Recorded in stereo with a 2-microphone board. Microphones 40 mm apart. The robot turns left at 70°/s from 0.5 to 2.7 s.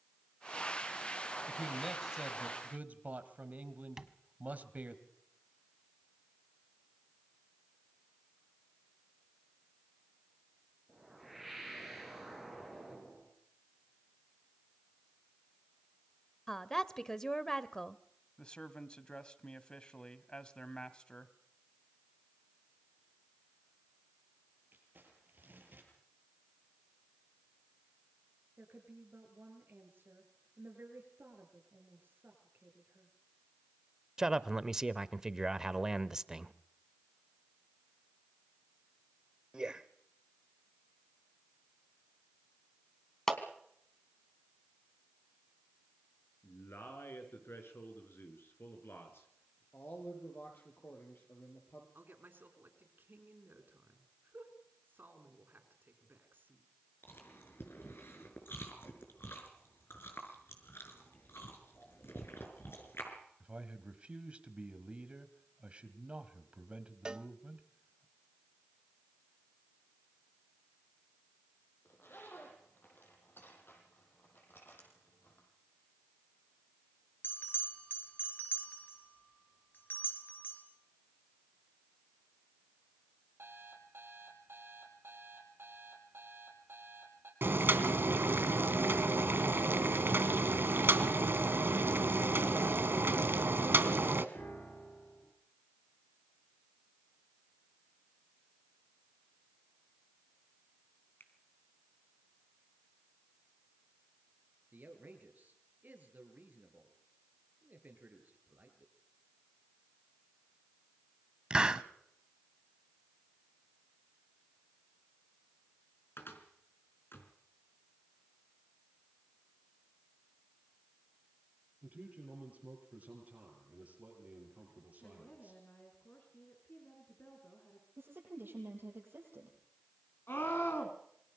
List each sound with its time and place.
1.5 s a man speaking: 25° left, 2.5 m; by 5.0 s 60° right, 2.5 m
4.0 s tapping: 15° right (ahead or behind), 1.3 m
10.9 s a whoosh: centre (ahead or behind), 7 m
16.5 s a woman speaking: 10° left (ahead or behind), 1.0 m
18.4 s a man speaking: 25° left (ahead or behind), 1.6 m
24.7 s crumpling: 55° right (ahead or behind), 7 m
28.6 s a woman speaking: 65° right (ahead or behind), 6.5 m
34.2 s a man speaking: 15° right (ahead or behind), 0.8 m
39.5 s a man speaking: 20° right (ahead or behind), 0.9 m
43.3 s a clap: 10° left (ahead or behind), 2.5 m
46.4 s a man speaking: 75° left (ahead or behind), 5.5 m
49.7 s a man speaking: 65° left (ahead or behind), 7 m
52.0 s a woman speaking: 60° right (ahead or behind), 4.5 m
57.0 s chewing: 75° left (ahead or behind), 5.5 m
63.4 s a man speaking: 30° right (ahead or behind), 2 m
67.0 s a cowbell: 20° right (ahead or behind), 0.6 m
71.8 s a zipper: 65° left (ahead or behind), 7.5 m
77.2 s a bell: 55° left (ahead or behind), 7 m
83.4 s an alarm clock: 70° right (ahead or behind), 4 m
87.4 s boiling: 70° right (ahead or behind), 1.6 m
94.3 s a piano: 65° left (ahead or behind), 4 m
101.2 s a finger snap: 70° left (ahead or behind), 3 m
104.7 s a man speaking: 45° right (ahead or behind), 6 m
111.5 s a hiss: 25° right (ahead or behind), 1.0 m
116.2 s a cupboard door: 70° left (ahead or behind), 3.5 m
121.8 s a man speaking: 40° right (ahead or behind), 8.5 m
125.0 s a woman speaking: 55° left (ahead or behind), 5 m
128.0 s a woman speaking: 60° right (ahead or behind), 9 m
130.3 s a scream: 70° left (ahead or behind), 3 m